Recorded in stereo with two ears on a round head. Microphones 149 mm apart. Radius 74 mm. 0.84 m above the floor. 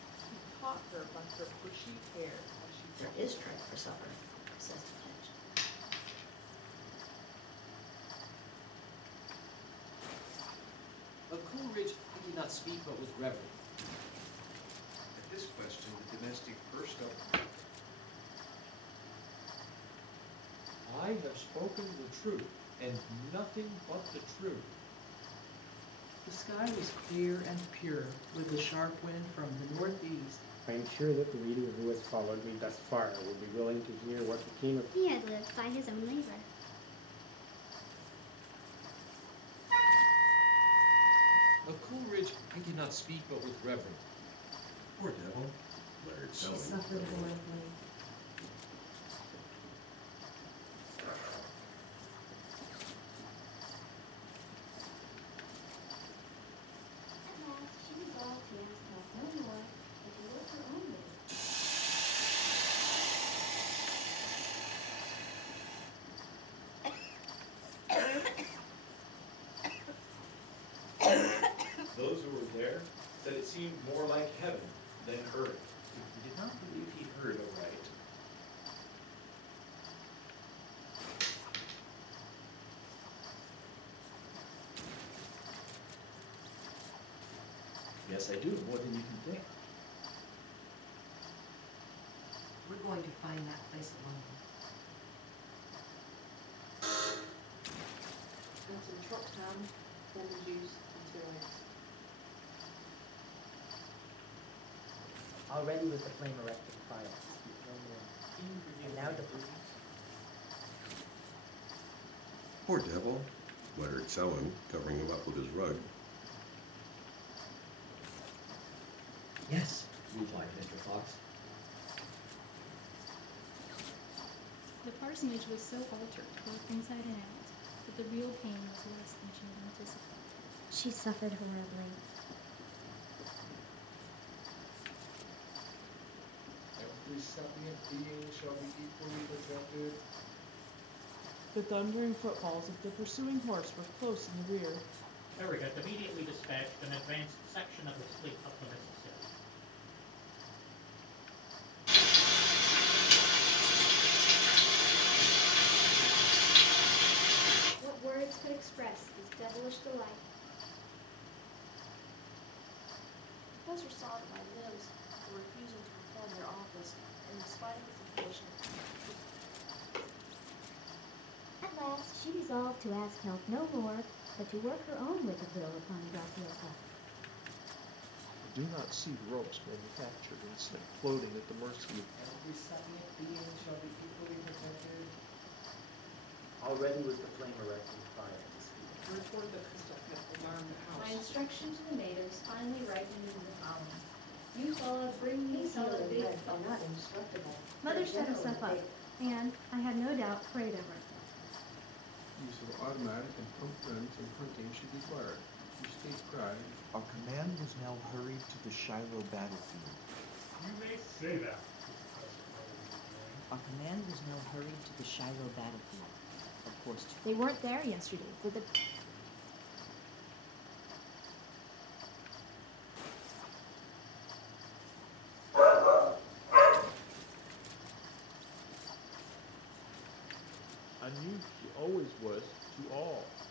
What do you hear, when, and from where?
0.3 s a woman speaking: 25° left (ahead or behind), 1.5 m
3.0 s a woman speaking: 70° left (ahead or behind), 3.5 m
5.6 s a dropped coin: 50° left (ahead or behind), 0.9 m
11.3 s a man speaking: 20° left (ahead or behind), 2.0 m
15.2 s a man speaking: 65° left (ahead or behind), 2.5 m
17.3 s a cupboard door: 35° right (ahead or behind), 0.7 m
20.9 s a man speaking: 50° right (ahead or behind), 1.6 m
26.3 s a woman speaking: 75° left (ahead or behind), 1.6 m
30.7 s a man speaking: 20° right (ahead or behind), 0.7 m
34.9 s a woman speaking: 55° left (ahead or behind), 1.0 m
39.7 s a flute: 45° left (ahead or behind), 3 m
41.7 s a man speaking: 60° right (ahead or behind), 1.2 m
45.0 s a man speaking: 85° left, 4 m
46.3 s a woman speaking: 60° left (ahead or behind), 5 m
51.0 s a zipper: 40° right (ahead or behind), 2 m
57.3 s a woman speaking: 60° left (ahead or behind), 4 m
61.3 s a hiss: 40° right (ahead or behind), 1.1 m
66.8 s a cough: 45° left (ahead or behind), 0.8 m
72.0 s a man speaking: 80° left, 3 m
76.1 s a man speaking: 65° left (ahead or behind), 1.6 m
81.2 s a dropped coin: 65° right (ahead or behind), 1.2 m
88.1 s a man speaking: 60° left (ahead or behind), 1.6 m
92.6 s a woman speaking: 80° left, 5.5 m
96.8 s a buzzer: 35° right (ahead or behind), 1.6 m
98.7 s a woman speaking: 30° right (ahead or behind), 2.5 m
105.5 s a man speaking: 10° right (ahead or behind), 1.5 m
108.4 s a man speaking: 15° left (ahead or behind), 2.5 m
112.7 s a man speaking: 60° right (ahead or behind), 0.7 m
119.5 s a man speaking: 45° right (ahead or behind), 1.9 m
124.8 s a woman speaking: 50° left (ahead or behind), 0.8 m
130.7 s a woman speaking: 55° right (ahead or behind), 0.6 m
136.8 s a man speaking: 35° left (ahead or behind), 3 m
141.6 s a woman speaking: 35° right (ahead or behind), 0.7 m
145.4 s a man speaking: 35° left (ahead or behind), 4 m
151.9 s frying: 45° left (ahead or behind), 5.5 m
157.8 s a woman speaking: 60° left (ahead or behind), 2 m
163.5 s a woman speaking: centre (ahead or behind), 1.5 m
168.2 s chopping: 60° left (ahead or behind), 2.5 m
171.6 s a woman speaking: 15° left (ahead or behind), 1.0 m
178.4 s a man speaking: 25° right (ahead or behind), 0.6 m
182.2 s a man speaking: 60° left (ahead or behind), 5 m
186.6 s a man speaking: 10° right (ahead or behind), 2 m
189.1 s a woman speaking: 55° left (ahead or behind), 2.5 m
190.9 s a woman speaking: 80° left, 3.5 m
195.5 s a woman speaking: 85° left, 3 m
197.8 s a woman speaking: 15° right (ahead or behind), 0.9 m
202.4 s a man speaking: 35° left (ahead or behind), 1.2 m
206.9 s a man speaking: 15° right (ahead or behind), 0.6 m
210.6 s a man speaking: 85° left, 4 m
213.5 s a man speaking: 30° left (ahead or behind), 0.6 m
217.2 s a woman speaking: 20° right (ahead or behind), 0.5 m
218.7 s a clink: 35° right (ahead or behind), 0.6 m
225.5 s a shout: 70° left (ahead or behind), 3.5 m
231.0 s a man speaking: 25° left (ahead or behind), 0.5 m